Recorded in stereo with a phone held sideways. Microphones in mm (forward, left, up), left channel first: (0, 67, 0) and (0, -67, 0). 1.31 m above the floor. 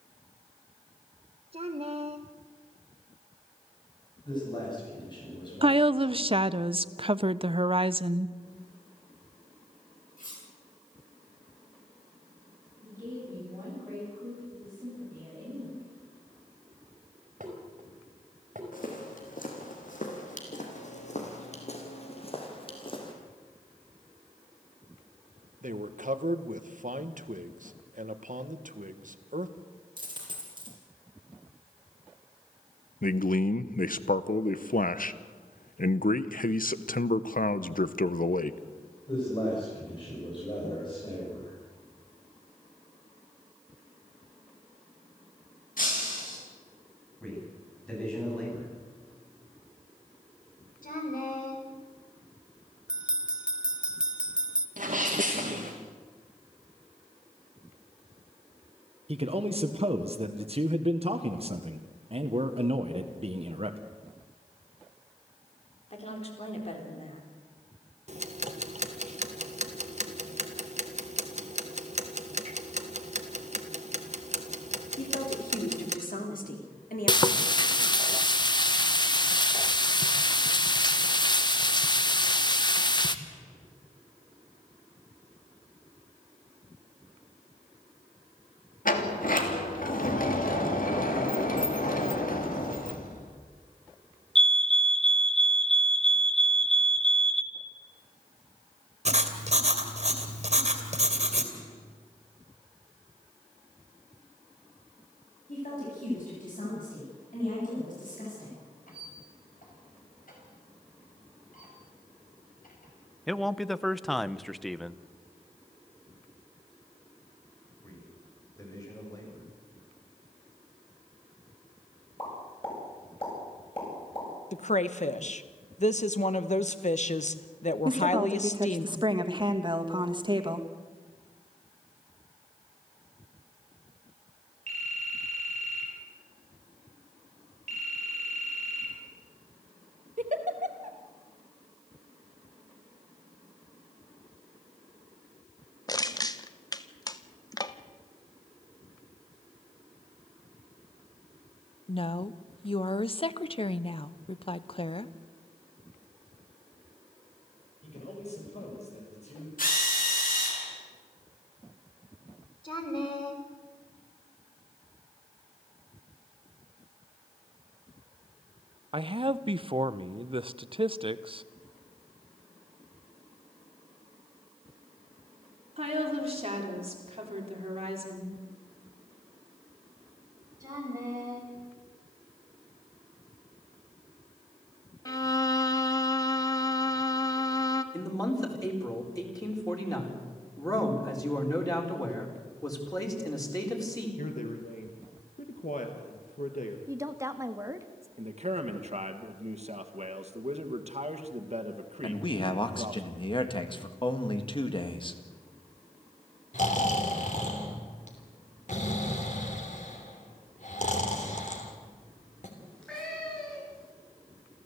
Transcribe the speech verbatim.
This last condition was piles of shadows covered the horizon. He gave me one great proof of the symphony at England. They were covered with fine twigs, and upon the twigs earth. They gleam, they sparkle, they flash, and great heavy September clouds drift over the lake. This last condition was rather a staggering. Read. Division of labor. Done. He could only suppose that the two had been talking of something, and were annoyed at being interrupted. I cannot explain it better than that. He felt accused of dishonesty, and the accused of dishonesty, and the idea was disgusting. It won't be the first time, Mister Stephen. Division of labor. The crayfish. This is one of those fishes that were Mister highly Baldy esteemed. The spring of a handbell upon his table. No, you are his secretary now, replied Clara. You can only suppose that the two... Johnny! I have before me the statistics. Piles of shadows covered the horizon. Johnny! In the month of April, eighteen forty-nine, Rome, as you are no doubt aware, was placed in a state of siege. Here they remained pretty quietly for a day or two. You don't doubt my word? In the Karaman tribe of New South Wales, the wizard retires to the bed of a creek. And we have oxygen in the air tanks for only two days.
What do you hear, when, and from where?
1.5 s a woman speaking: 45° right (ahead or behind), 1.1 m
4.2 s a man speaking: 35° left (ahead or behind), 8.5 m
5.6 s a woman speaking: 40° right (ahead or behind), 0.5 m
10.2 s cutlery clinking: 70° left (ahead or behind), 8.5 m
12.8 s a woman speaking: 20° right (ahead or behind), 9.5 m
17.4 s dishes clattering: 60° right (ahead or behind), 5 m
18.7 s footsteps: 75° left (ahead or behind), 4.5 m; by 23.1 s 35° left (ahead or behind), 4 m
25.6 s a man speaking: 65° right (ahead or behind), 1.3 m
30.0 s a dropped coin: 35° right (ahead or behind), 5.5 m
33.0 s a man speaking: 75° left (ahead or behind), 0.8 m
39.1 s a man speaking: 35° left (ahead or behind), 6.5 m
45.8 s breaking glass: 75° left (ahead or behind), 7 m
47.2 s a man speaking: 5° left (ahead or behind), 8.5 m
50.8 s a woman speaking: 80° left, 6 m
52.9 s a bell: 5° right (ahead or behind), 1.1 m
54.8 s a sneeze: 65° right (ahead or behind), 1.9 m
59.1 s a man speaking: 45° right (ahead or behind), 1.1 m
65.9 s a woman speaking: 50° left (ahead or behind), 4 m
68.1 s ticking: 55° right (ahead or behind), 1.4 m
75.0 s a woman speaking: 85° left, 4 m
77.1 s frying: 30° left (ahead or behind), 1.0 m
88.8 s a sliding door: 75° left (ahead or behind), 2.5 m
94.3 s a fire alarm: 5° left (ahead or behind), 1.1 m
99.0 s writing: 50° right (ahead or behind), 2.5 m
105.5 s a woman speaking: 65° left (ahead or behind), 7.5 m
108.9 s a squeak: 75° left (ahead or behind), 6.5 m
113.3 s a man speaking: centre (ahead or behind), 0.7 m
117.8 s a man speaking: 25° left (ahead or behind), 7 m
122.2 s a pop: 40° left (ahead or behind), 9 m
124.5 s a woman speaking: 55° left (ahead or behind), 1.0 m
127.8 s a woman speaking: 35° right (ahead or behind), 1.7 m
134.7 s a phone ringing: 45° right (ahead or behind), 7.5 m
140.2 s a giggle: 60° right (ahead or behind), 2 m
145.9 s crushing: 25° left (ahead or behind), 0.8 m
151.9 s a woman speaking: 40° left (ahead or behind), 0.7 m
157.8 s a man speaking: 55° left (ahead or behind), 7.5 m
159.6 s a drill: 85° left, 7 m
162.6 s a woman speaking: 35° left (ahead or behind), 5 m
168.9 s a man speaking: 40° right (ahead or behind), 0.6 m
175.8 s a woman speaking: 45° right (ahead or behind), 4 m
180.6 s a woman speaking: 20° right (ahead or behind), 9.5 m
185.1 s a violin: 25° left (ahead or behind), 1.0 m
187.9 s a man speaking: 25° left (ahead or behind), 4 m
194.2 s a man speaking: 65° left (ahead or behind), 1.6 m
196.9 s a woman speaking: 20° right (ahead or behind), 1.7 m
198.2 s a man speaking: 50° right (ahead or behind), 1.6 m
202.0 s a man speaking: 35° left (ahead or behind), 1.8 m
206.5 s snoring: 60° left (ahead or behind), 3 m
212.6 s a cat meowing: 5° left (ahead or behind), 8.5 m